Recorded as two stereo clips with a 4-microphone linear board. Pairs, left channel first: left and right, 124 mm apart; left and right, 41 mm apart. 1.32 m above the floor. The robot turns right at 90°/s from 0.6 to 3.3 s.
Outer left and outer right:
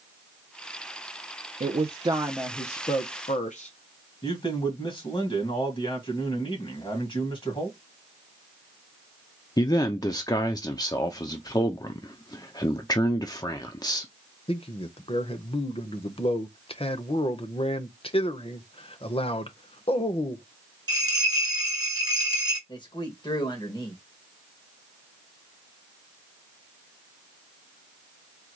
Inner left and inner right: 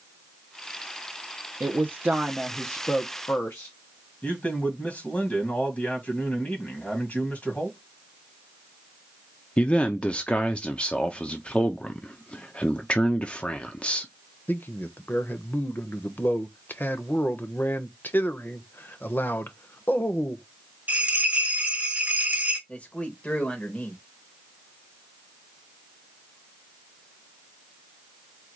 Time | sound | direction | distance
1.6 | a woman speaking | 75° right | 0.7 m
4.2 | a man speaking | 45° left (ahead or behind) | 1.9 m
9.6 | a man speaking | 30° left (ahead or behind) | 0.5 m
14.5 | a man speaking | 50° left (ahead or behind) | 0.7 m
20.9 | a bell | 35° right (ahead or behind) | 1.3 m
22.7 | a man speaking | 40° left (ahead or behind) | 1.4 m